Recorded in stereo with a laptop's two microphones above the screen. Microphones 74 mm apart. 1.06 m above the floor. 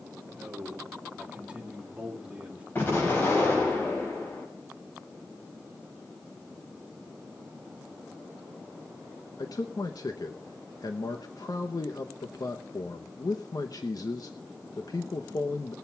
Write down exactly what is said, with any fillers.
No, I continue boldly in I took my ticket and marched proudly up the platform with my cheeses, the people falling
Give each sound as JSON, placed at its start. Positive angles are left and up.
{"t": 0.3, "sound": "a man speaking", "side_deg": -15, "distance_m": 1.9}
{"t": 2.8, "sound": "an explosion", "side_deg": 30, "distance_m": 6.0}
{"t": 9.4, "sound": "a man speaking", "side_deg": 60, "distance_m": 0.9}